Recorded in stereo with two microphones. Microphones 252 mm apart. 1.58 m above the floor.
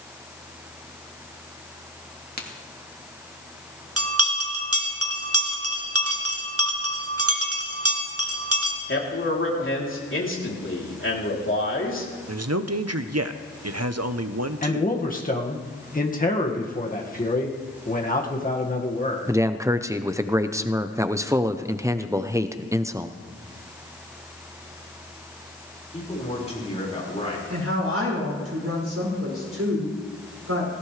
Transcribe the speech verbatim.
Kepler repents instantly and replies, "There's no danger yet. It has only one..." And Wolverstone, in terror before that fury, went out without another word. Madame curtsied with a great smirk that was full of intangible hate and insult. People want to hear about right. And how I want to run someplace too, but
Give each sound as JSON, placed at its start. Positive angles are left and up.
{"t": 2.4, "sound": "a crack", "side_deg": 40, "distance_m": 1.9}
{"t": 4.0, "sound": "a bell", "side_deg": -70, "distance_m": 1.5}
{"t": 8.9, "sound": "a man speaking", "side_deg": 55, "distance_m": 3.5}
{"t": 12.3, "sound": "a man speaking", "side_deg": -80, "distance_m": 0.8}
{"t": 14.6, "sound": "a man speaking", "side_deg": 35, "distance_m": 1.9}
{"t": 19.3, "sound": "a man speaking", "side_deg": -10, "distance_m": 0.7}
{"t": 25.9, "sound": "a man speaking", "side_deg": 25, "distance_m": 5.0}
{"t": 27.5, "sound": "a woman speaking", "side_deg": -75, "distance_m": 6.0}